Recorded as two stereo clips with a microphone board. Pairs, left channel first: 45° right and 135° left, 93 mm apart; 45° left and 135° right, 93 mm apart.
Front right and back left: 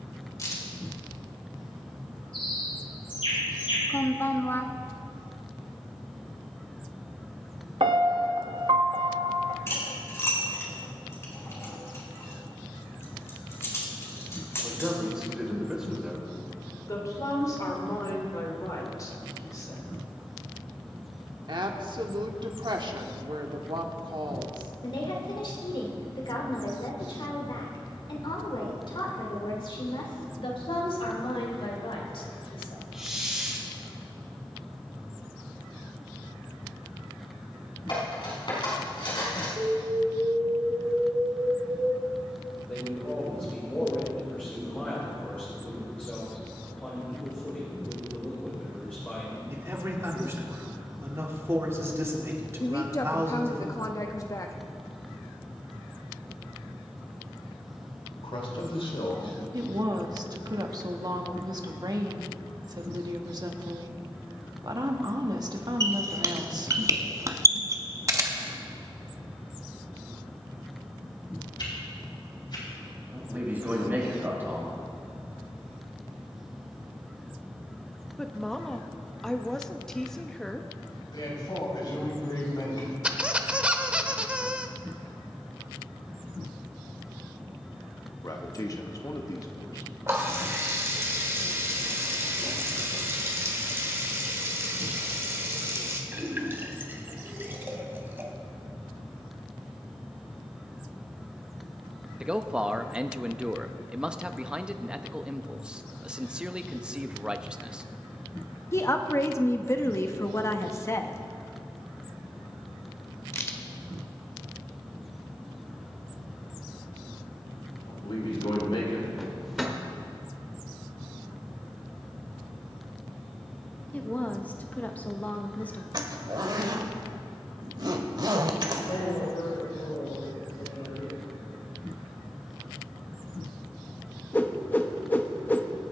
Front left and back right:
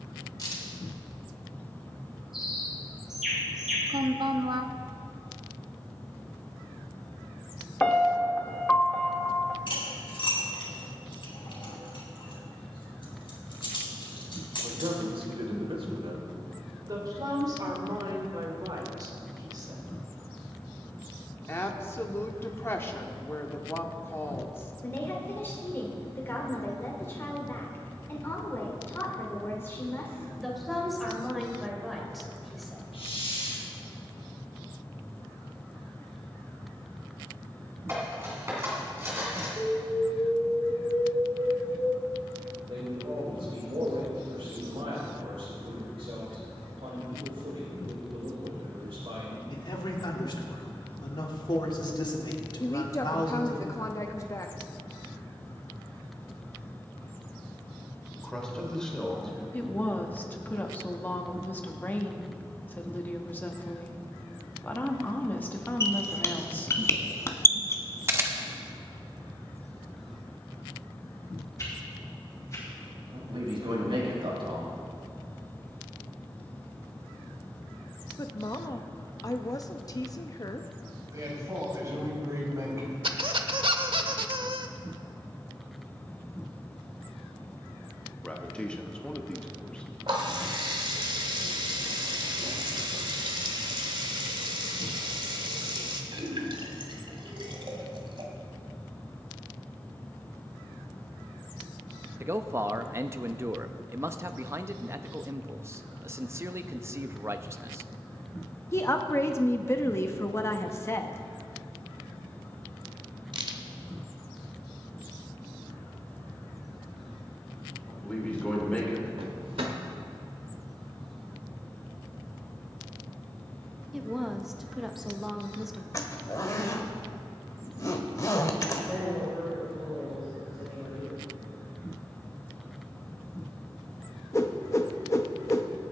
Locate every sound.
0.4 s a crack: straight ahead, 3.5 m
2.3 s a bird: 50° right, 6 m
3.9 s a woman speaking: 110° right, 0.9 m
7.8 s a piano: 120° left, 0.9 m
9.7 s cutlery clinking: 15° left, 4 m
14.6 s a man speaking: 140° right, 2.5 m
16.8 s a woman speaking: 90° right, 2.5 m
21.5 s a woman speaking: 110° left, 1.4 m
24.8 s a woman speaking: 20° right, 2.5 m
30.4 s a woman speaking: 45° right, 3 m
32.9 s a hiss: 55° left, 4 m
37.9 s cutlery clinking: 75° right, 4 m
39.6 s an alarm: 175° left, 4.5 m
42.7 s a man speaking: 115° right, 3.5 m
49.5 s a man speaking: 75° left, 2 m
52.6 s a woman speaking: 5° right, 0.8 m
58.2 s a man speaking: 35° right, 2.5 m
59.5 s a woman speaking: 110° left, 1.3 m
65.8 s a squeak: 95° left, 1.0 m
68.1 s a camera shutter: 175° left, 1.1 m
71.6 s a whoosh: 10° right, 4.5 m
73.1 s a man speaking: 155° right, 4 m
78.2 s a woman speaking: 35° left, 0.8 m
81.1 s a man speaking: 80° right, 4 m
83.0 s a squeak: 150° right, 0.8 m
88.2 s a man speaking: 30° right, 1.3 m
90.1 s a running tap: 165° right, 1.7 m
96.1 s a splash: 160° right, 1.5 m
102.2 s a man speaking: 155° right, 0.6 m
108.7 s a woman speaking: 5° right, 0.9 m
113.3 s a crack: 105° right, 1.1 m
117.8 s a man speaking: 30° right, 3 m
119.2 s a drawer: 135° right, 1.6 m
123.9 s a woman speaking: 60° right, 0.8 m
125.9 s a zipper: 100° left, 1.2 m
128.8 s a woman speaking: 45° right, 5.5 m
134.3 s a whoosh: 10° left, 0.8 m